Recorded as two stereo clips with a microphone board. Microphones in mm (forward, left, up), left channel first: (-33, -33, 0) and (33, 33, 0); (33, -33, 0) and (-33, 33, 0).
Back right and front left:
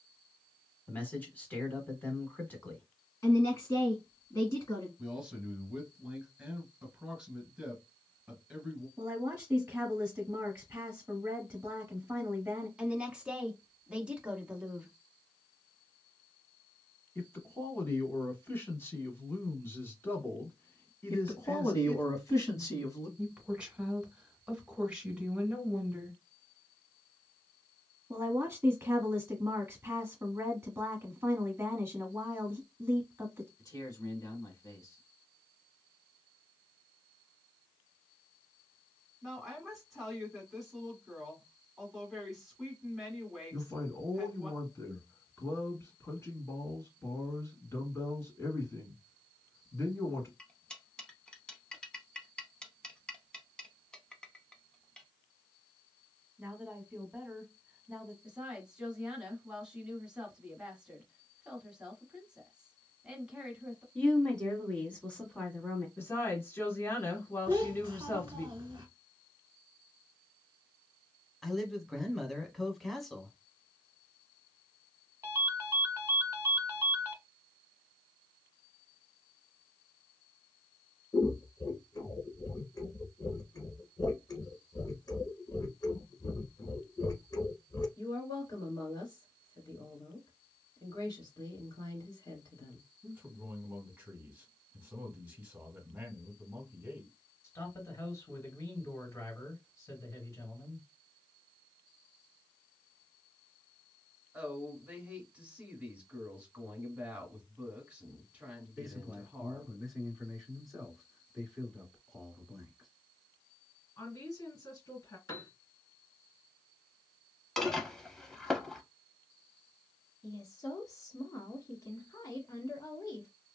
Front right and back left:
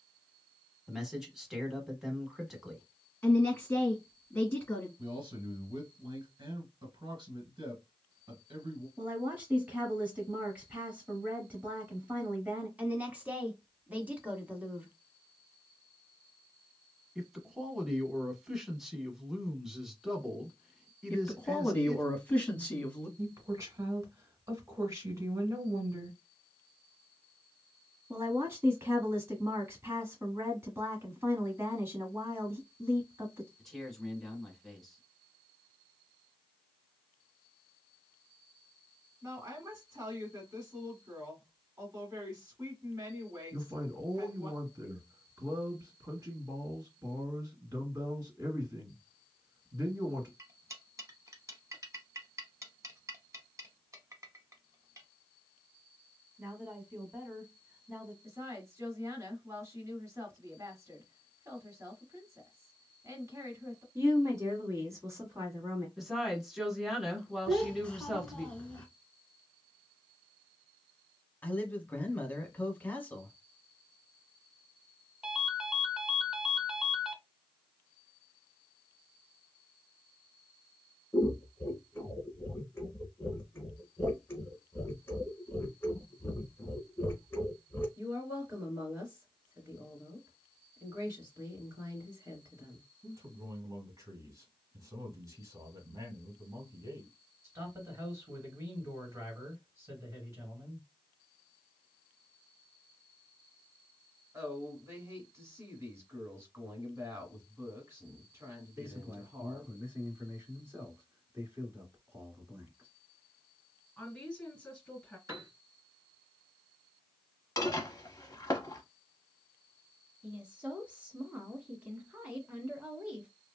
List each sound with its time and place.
0.9 s a man speaking: 145° right, 1.3 m
3.2 s a woman speaking: 100° right, 1.5 m
5.0 s a man speaking: 120° left, 1.5 m
9.0 s a woman speaking: 95° left, 1.6 m
12.8 s a woman speaking: 100° left, 1.0 m
17.1 s a man speaking: 145° right, 1.0 m
21.1 s a man speaking: 110° right, 1.6 m
23.2 s a woman speaking: 115° left, 1.8 m
28.1 s a woman speaking: 90° left, 1.4 m
33.6 s a man speaking: 130° right, 1.3 m
39.2 s a woman speaking: 130° left, 1.7 m
43.5 s a man speaking: 175° left, 2 m
50.4 s cutlery clinking: 155° left, 0.8 m
56.4 s a woman speaking: 95° left, 1.3 m
58.2 s a woman speaking: 115° left, 1.3 m
64.0 s a woman speaking: 160° left, 1.5 m
66.0 s a woman speaking: 140° right, 1.1 m
67.5 s a child speaking: 20° left, 1.1 m
71.4 s a man speaking: 50° right, 1.0 m
75.2 s a ringtone: 55° left, 1.0 m
81.1 s scissors: 105° right, 0.8 m
88.0 s a woman speaking: 170° right, 1.8 m
93.0 s a man speaking: 105° left, 1.8 m
97.4 s a man speaking: 175° right, 2 m
104.3 s a woman speaking: 105° left, 1.5 m
108.8 s a man speaking: 135° left, 1.6 m
114.0 s a woman speaking: 115° right, 2 m
115.3 s a piano: 175° right, 1.2 m
117.6 s dishes clattering: 55° right, 0.8 m
120.2 s a woman speaking: 155° right, 1.3 m